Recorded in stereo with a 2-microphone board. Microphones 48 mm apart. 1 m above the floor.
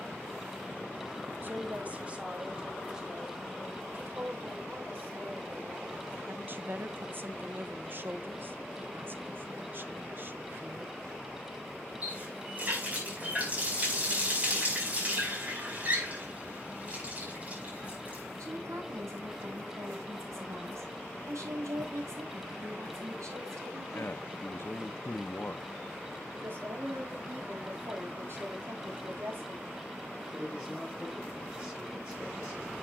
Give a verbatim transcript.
Sorry guys, so sorry. Haven't you better put something over your shoulders? That's Jimmy Coffins and her family carry Princess Homes, and she enjoyed the excitement and wants to make sure it's taken. Yeah, it was really pretty warm. Because only with the people were afraid when she reflected to address them. It is not pretty to see its faces.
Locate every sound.
1.4 s a woman speaking: 45° right (ahead or behind), 1.5 m; by 3.8 s 10° right (ahead or behind), 4.5 m
3.9 s a woman speaking: 45° right (ahead or behind), 4.5 m
6.3 s a woman speaking: 45° right (ahead or behind), 1.0 m
12.0 s a running tap: 30° right (ahead or behind), 5 m
18.4 s a woman speaking: 85° right, 6 m
23.9 s a man speaking: 55° left (ahead or behind), 0.5 m
26.3 s a woman speaking: 50° right (ahead or behind), 5.5 m
30.3 s a man speaking: 10° right (ahead or behind), 5 m